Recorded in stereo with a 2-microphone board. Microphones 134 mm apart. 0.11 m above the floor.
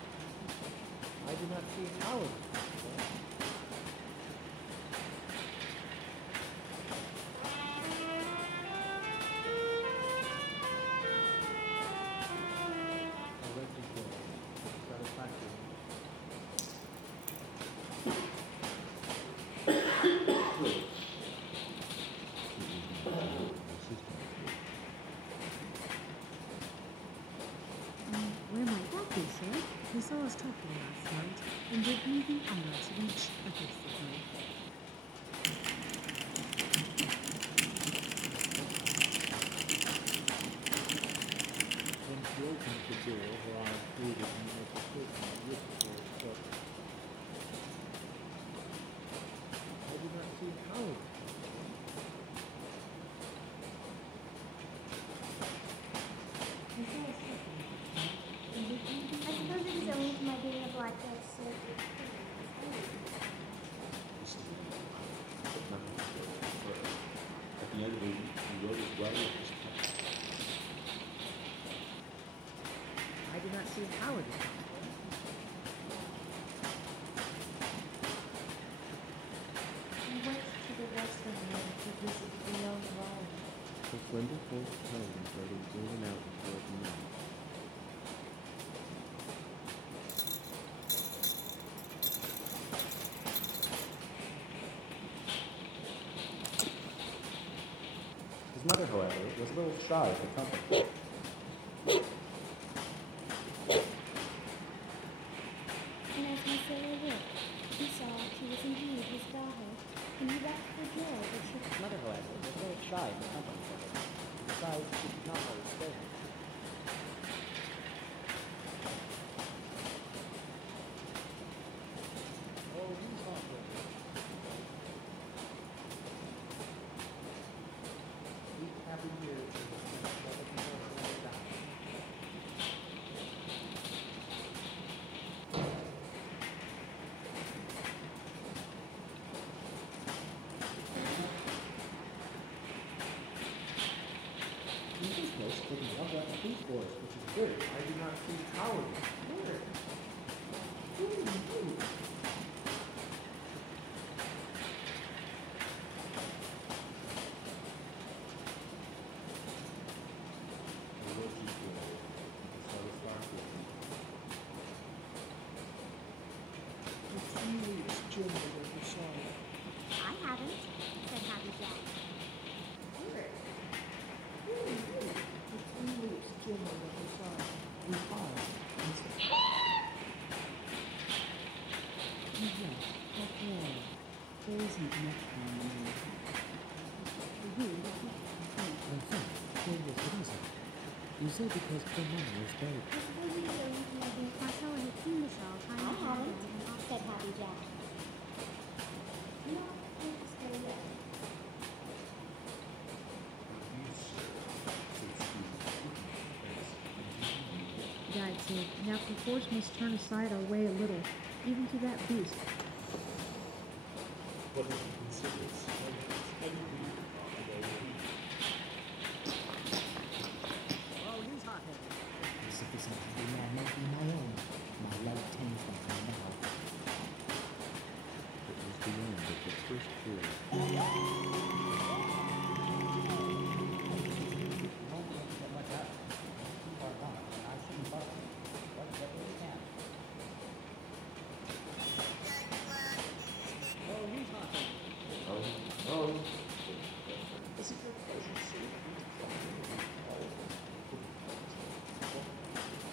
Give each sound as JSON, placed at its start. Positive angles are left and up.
{"t": 1.2, "sound": "a man speaking", "side_deg": -10, "distance_m": 2.5}
{"t": 7.3, "sound": "a trumpet", "side_deg": -60, "distance_m": 10.0}
{"t": 13.4, "sound": "a man speaking", "side_deg": 25, "distance_m": 6.0}
{"t": 16.6, "sound": "dripping", "side_deg": 65, "distance_m": 3.0}
{"t": 18.1, "sound": "a cough", "side_deg": 40, "distance_m": 10.0}
{"t": 22.6, "sound": "a man speaking", "side_deg": 60, "distance_m": 4.0}
{"t": 28.0, "sound": "a woman speaking", "side_deg": 25, "distance_m": 1.6}
{"t": 29.9, "sound": "a woman speaking", "side_deg": -25, "distance_m": 1.4}
{"t": 35.4, "sound": "typing on a keyboard", "side_deg": -5, "distance_m": 2.0}
{"t": 42.1, "sound": "a man speaking", "side_deg": -60, "distance_m": 2.0}
{"t": 45.4, "sound": "a crack", "side_deg": -55, "distance_m": 0.9}
{"t": 49.8, "sound": "a man speaking", "side_deg": -40, "distance_m": 1.6}
{"t": 56.8, "sound": "a woman speaking", "side_deg": -55, "distance_m": 7.0}
{"t": 59.2, "sound": "a woman speaking", "side_deg": 5, "distance_m": 7.0}
{"t": 61.0, "sound": "a woman speaking", "side_deg": -75, "distance_m": 6.0}
{"t": 64.2, "sound": "a man speaking", "side_deg": -50, "distance_m": 5.5}
{"t": 69.8, "sound": "a dropped coin", "side_deg": -75, "distance_m": 4.0}
{"t": 73.3, "sound": "a man speaking", "side_deg": 30, "distance_m": 1.3}
{"t": 80.1, "sound": "a woman speaking", "side_deg": 10, "distance_m": 6.0}
{"t": 83.9, "sound": "a man speaking", "side_deg": 10, "distance_m": 1.9}
{"t": 90.1, "sound": "a clink", "side_deg": 25, "distance_m": 1.1}
{"t": 96.5, "sound": "tape being pulled", "side_deg": 20, "distance_m": 0.8}
{"t": 98.5, "sound": "a man speaking", "side_deg": 35, "distance_m": 5.0}
{"t": 100.7, "sound": "a dog barking", "side_deg": 40, "distance_m": 0.9}
{"t": 106.2, "sound": "a woman speaking", "side_deg": 55, "distance_m": 3.0}
{"t": 111.7, "sound": "a man speaking", "side_deg": 10, "distance_m": 3.0}
{"t": 122.7, "sound": "a man speaking", "side_deg": -40, "distance_m": 2.5}
{"t": 128.6, "sound": "a man speaking", "side_deg": 30, "distance_m": 7.5}
{"t": 135.5, "sound": "a door slam", "side_deg": -45, "distance_m": 4.0}
{"t": 140.9, "sound": "a cupboard door", "side_deg": -80, "distance_m": 6.0}
{"t": 145.0, "sound": "a man speaking", "side_deg": -50, "distance_m": 5.5}
{"t": 147.7, "sound": "a man speaking", "side_deg": 15, "distance_m": 8.5}
{"t": 149.3, "sound": "a woman speaking", "side_deg": -75, "distance_m": 6.0}
{"t": 161.0, "sound": "a man speaking", "side_deg": 75, "distance_m": 6.5}
{"t": 167.1, "sound": "a woman speaking", "side_deg": -50, "distance_m": 4.0}
{"t": 170.0, "sound": "a woman speaking", "side_deg": -15, "distance_m": 1.5}
{"t": 173.0, "sound": "a woman speaking", "side_deg": 75, "distance_m": 7.0}
{"t": 175.5, "sound": "a woman speaking", "side_deg": 10, "distance_m": 4.5}
{"t": 177.9, "sound": "a woman speaking", "side_deg": -15, "distance_m": 5.0}
{"t": 179.2, "sound": "a scream", "side_deg": 45, "distance_m": 3.5}
{"t": 182.4, "sound": "a woman speaking", "side_deg": -55, "distance_m": 2.5}
{"t": 187.2, "sound": "a woman speaking", "side_deg": -15, "distance_m": 1.9}
{"t": 188.9, "sound": "a man speaking", "side_deg": -35, "distance_m": 2.0}
{"t": 192.9, "sound": "a woman speaking", "side_deg": -65, "distance_m": 5.0}
{"t": 194.4, "sound": "a woman speaking", "side_deg": -20, "distance_m": 1.2}
{"t": 195.8, "sound": "a woman speaking", "side_deg": -35, "distance_m": 3.5}
{"t": 199.3, "sound": "a woman speaking", "side_deg": -75, "distance_m": 7.0}
{"t": 203.5, "sound": "a man speaking", "side_deg": 80, "distance_m": 8.0}
{"t": 208.1, "sound": "a woman speaking", "side_deg": -10, "distance_m": 1.3}
{"t": 212.6, "sound": "a drawer", "side_deg": 40, "distance_m": 2.5}
{"t": 214.5, "sound": "a man speaking", "side_deg": -55, "distance_m": 9.0}
{"t": 219.2, "sound": "chewing", "side_deg": -20, "distance_m": 4.0}
{"t": 221.0, "sound": "a man speaking", "side_deg": 20, "distance_m": 1.4}
{"t": 222.4, "sound": "a man speaking", "side_deg": 75, "distance_m": 4.5}
{"t": 228.5, "sound": "a man speaking", "side_deg": 5, "distance_m": 2.5}
{"t": 230.5, "sound": "a clap", "side_deg": 60, "distance_m": 2.5}
{"t": 234.8, "sound": "a man speaking", "side_deg": -30, "distance_m": 8.5}
{"t": 241.8, "sound": "singing", "side_deg": -25, "distance_m": 0.5}
{"t": 243.8, "sound": "a man speaking", "side_deg": 0, "distance_m": 2.0}
{"t": 245.2, "sound": "a man speaking", "side_deg": 20, "distance_m": 7.5}
{"t": 247.6, "sound": "a man speaking", "side_deg": -70, "distance_m": 5.5}